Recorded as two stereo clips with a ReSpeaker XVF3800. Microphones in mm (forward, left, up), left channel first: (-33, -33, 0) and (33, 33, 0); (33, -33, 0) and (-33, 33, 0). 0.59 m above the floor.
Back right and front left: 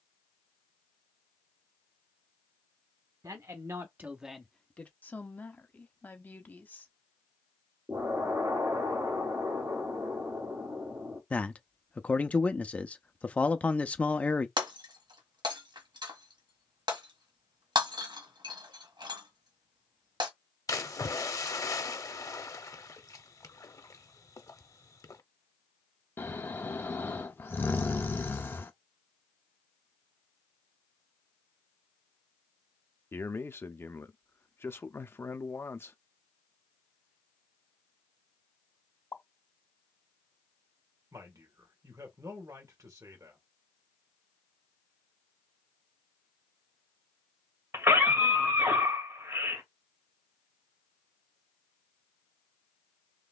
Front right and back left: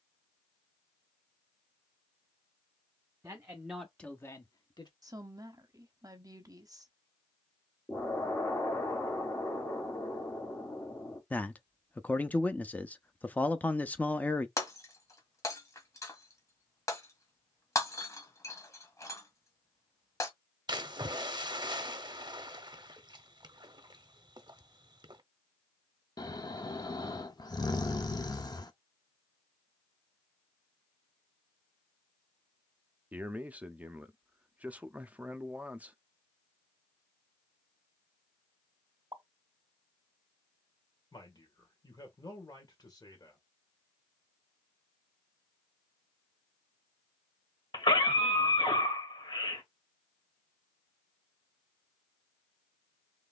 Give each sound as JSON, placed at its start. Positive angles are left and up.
{"t": 3.2, "sound": "a man speaking", "azimuth_deg": 75, "distance_m": 1.4}
{"t": 5.0, "sound": "a woman speaking", "azimuth_deg": 165, "distance_m": 0.9}
{"t": 7.9, "sound": "an explosion", "azimuth_deg": 5, "distance_m": 1.5}
{"t": 11.3, "sound": "a man speaking", "azimuth_deg": -85, "distance_m": 0.6}
{"t": 14.6, "sound": "breaking glass", "azimuth_deg": 10, "distance_m": 1.4}
{"t": 20.7, "sound": "a splash", "azimuth_deg": 175, "distance_m": 0.7}
{"t": 26.2, "sound": "snoring", "azimuth_deg": -75, "distance_m": 0.8}
{"t": 33.1, "sound": "a man speaking", "azimuth_deg": -165, "distance_m": 0.6}
{"t": 39.1, "sound": "a pop", "azimuth_deg": 165, "distance_m": 0.6}
{"t": 41.1, "sound": "a man speaking", "azimuth_deg": -5, "distance_m": 1.7}
{"t": 47.7, "sound": "a scream", "azimuth_deg": -15, "distance_m": 2.5}